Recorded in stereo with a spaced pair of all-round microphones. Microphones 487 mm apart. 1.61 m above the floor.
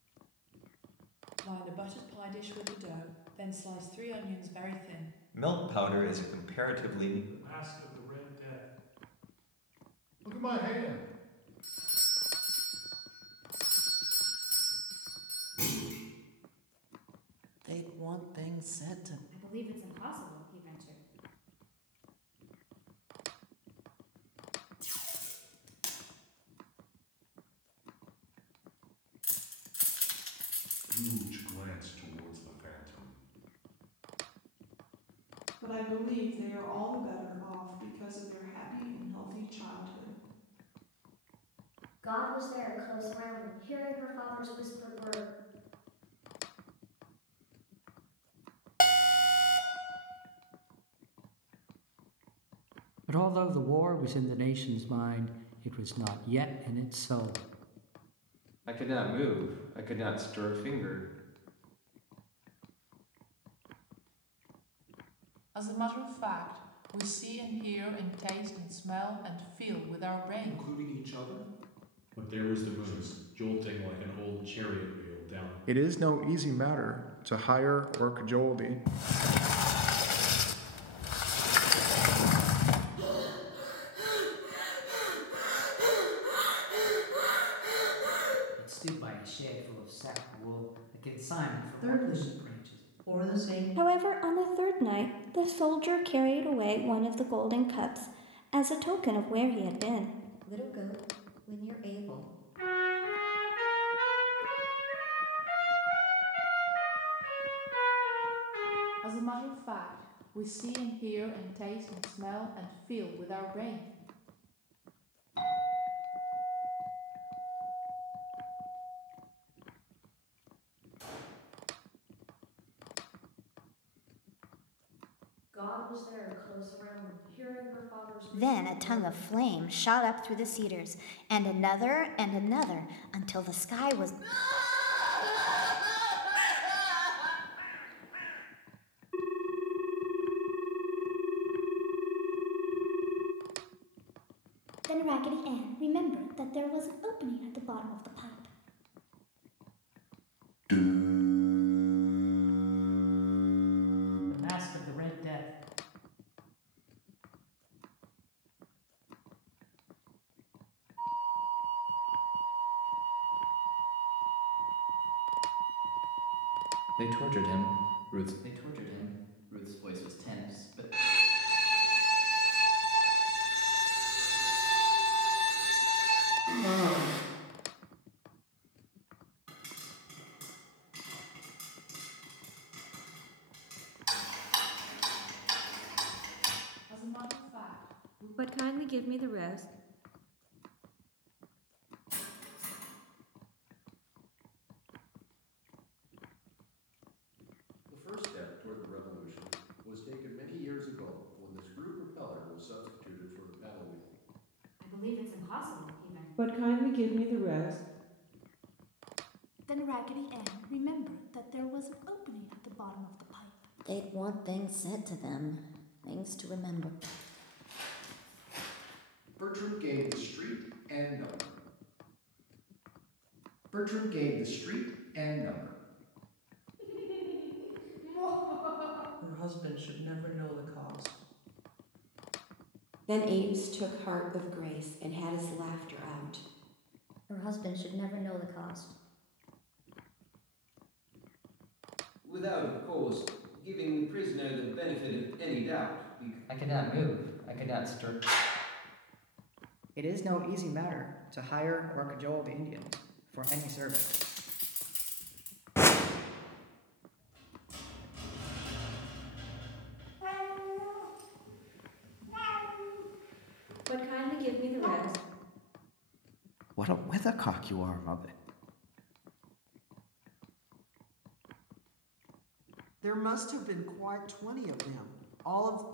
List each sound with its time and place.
1.4 s a woman speaking: 15° right (ahead or behind), 1.5 m
5.3 s a man speaking: 75° left (ahead or behind), 1.2 m
7.3 s a man speaking: 40° left (ahead or behind), 4 m
10.2 s a man speaking: centre (ahead or behind), 3.5 m
11.6 s a doorbell: 10° right (ahead or behind), 3.5 m
15.6 s a clunk: 5° left (ahead or behind), 3 m
17.6 s a woman speaking: 55° right (ahead or behind), 0.7 m
19.3 s a woman speaking: 15° right (ahead or behind), 2.5 m
24.8 s tape being pulled: 45° left (ahead or behind), 1.2 m
29.2 s keys jangling: 25° left (ahead or behind), 0.9 m
30.9 s a man speaking: 15° left (ahead or behind), 2.5 m
35.6 s a woman speaking: 35° left (ahead or behind), 3.5 m
42.0 s a woman speaking: 35° left (ahead or behind), 4.5 m
48.8 s an alarm: 15° left (ahead or behind), 0.8 m
53.1 s a man speaking: 45° right (ahead or behind), 0.6 m
58.7 s a man speaking: centre (ahead or behind), 2 m
65.5 s a woman speaking: 65° right (ahead or behind), 1.2 m
70.4 s a man speaking: 45° left (ahead or behind), 3 m
72.2 s a man speaking: 15° right (ahead or behind), 2 m
75.7 s a man speaking: 30° right (ahead or behind), 0.5 m
78.9 s a sliding door: 75° left (ahead or behind), 0.5 m
83.0 s breathing: 45° right (ahead or behind), 1.1 m
88.6 s a man speaking: 45° left (ahead or behind), 1.1 m
91.8 s a woman speaking: 30° right (ahead or behind), 2.5 m
93.8 s a woman speaking: 10° right (ahead or behind), 0.8 m
100.5 s a woman speaking: 10° left (ahead or behind), 1.7 m
102.6 s a trumpet: 45° left (ahead or behind), 5 m
109.0 s a woman speaking: 5° right (ahead or behind), 0.8 m
115.4 s a clink: 30° right (ahead or behind), 3 m
121.0 s a gunshot: 10° left (ahead or behind), 5 m
125.5 s a woman speaking: 25° right (ahead or behind), 5 m
128.3 s a woman speaking: 80° left, 0.6 m
134.2 s crying: 10° right (ahead or behind), 1.3 m
136.3 s a bird: 10° left (ahead or behind), 0.7 m
139.1 s a ringtone: centre (ahead or behind), 0.7 m
144.9 s a woman speaking: 10° right (ahead or behind), 1.1 m
150.7 s singing: 65° left (ahead or behind), 1.7 m
154.3 s a man speaking: 50° left (ahead or behind), 1.0 m
161.0 s a flute: 45° right (ahead or behind), 1.0 m
167.0 s a man speaking: centre (ahead or behind), 1.7 m
168.4 s a man speaking: 35° right (ahead or behind), 2.5 m
170.9 s a violin: 35° right (ahead or behind), 1.9 m
176.5 s a cough: centre (ahead or behind), 1.8 m
179.5 s a pop: 40° right (ahead or behind), 5.5 m
184.1 s ticking: 55° right (ahead or behind), 2.5 m
186.9 s a woman speaking: 20° right (ahead or behind), 3 m
188.4 s a woman speaking: 30° right (ahead or behind), 0.6 m
192.1 s cutlery clinking: 40° left (ahead or behind), 4.5 m
197.9 s a man speaking: 15° right (ahead or behind), 3 m
204.8 s a woman speaking: 30° right (ahead or behind), 6 m
206.4 s a woman speaking: 15° right (ahead or behind), 0.8 m
209.7 s a woman speaking: 40° left (ahead or behind), 0.8 m
213.8 s a woman speaking: 10° left (ahead or behind), 0.9 m
217.0 s footsteps: 45° left (ahead or behind), 2.5 m; by 219.0 s 10° left (ahead or behind), 2 m
219.4 s a man speaking: 40° right (ahead or behind), 3 m
223.7 s a man speaking: 20° right (ahead or behind), 2.5 m
226.8 s laughter: 25° left (ahead or behind), 4 m
229.2 s a woman speaking: 70° right (ahead or behind), 1.3 m
233.1 s a woman speaking: 10° right (ahead or behind), 1.8 m
237.3 s a woman speaking: 10° left (ahead or behind), 1.3 m
242.3 s a man speaking: 25° right (ahead or behind), 4 m
246.5 s a man speaking: 80° left, 1.8 m
248.2 s a clap: 30° left (ahead or behind), 4.5 m
250.0 s a man speaking: 20° right (ahead or behind), 1.0 m
253.4 s keys jangling: 45° left (ahead or behind), 1.3 m
255.8 s a whoosh: 5° left (ahead or behind), 0.5 m
257.2 s a rattle: 5° right (ahead or behind), 4 m
260.2 s a cat meowing: 15° left (ahead or behind), 2.5 m
263.9 s a woman speaking: 15° right (ahead or behind), 2 m
266.8 s a man speaking: 55° left (ahead or behind), 0.5 m
273.0 s a woman speaking: 45° right (ahead or behind), 0.8 m